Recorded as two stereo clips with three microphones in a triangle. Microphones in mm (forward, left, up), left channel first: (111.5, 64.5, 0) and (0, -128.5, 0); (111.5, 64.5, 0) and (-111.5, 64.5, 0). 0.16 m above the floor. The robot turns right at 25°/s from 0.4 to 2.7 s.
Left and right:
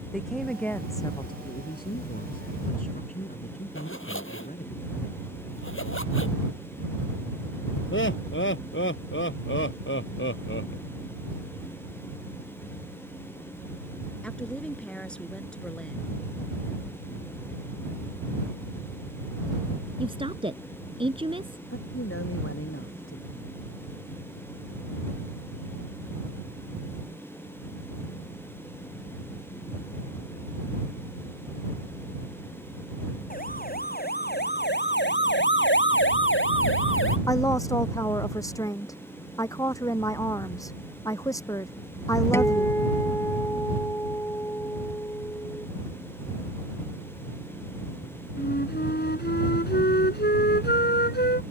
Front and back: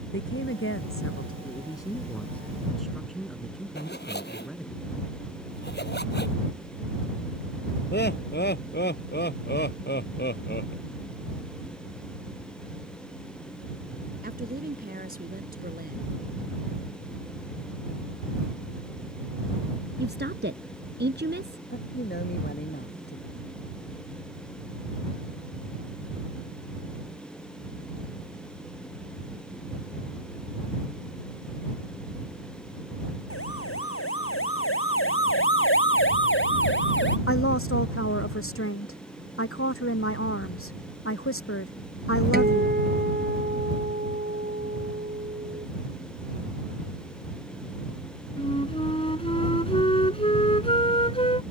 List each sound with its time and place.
0.1 s a woman speaking: 30° right; by 1.3 s 5° right
1.4 s a man speaking: 60° left; by 4.8 s 90° left
3.8 s a zipper: 40° left
7.9 s laughter: 40° left
14.2 s a woman speaking: 145° left
20.0 s a woman speaking: straight behind
21.7 s a man speaking: 45° left
33.3 s a siren: 10° left; by 37.2 s 35° left
37.3 s a woman speaking: 15° right
42.3 s a guitar: 135° left
48.4 s a flute: 55° left